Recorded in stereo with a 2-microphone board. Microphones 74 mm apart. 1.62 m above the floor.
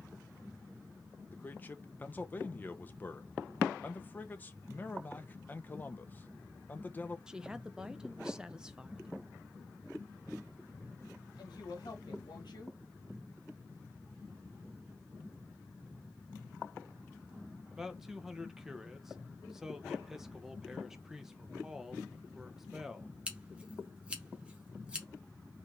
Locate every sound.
1.3 s a man speaking: 25° left (ahead or behind), 0.8 m
7.3 s a woman speaking: 10° right (ahead or behind), 0.6 m
11.4 s a woman speaking: 70° left (ahead or behind), 1.5 m
17.7 s a man speaking: 5° right (ahead or behind), 1.1 m
23.3 s scissors: 15° right (ahead or behind), 1.4 m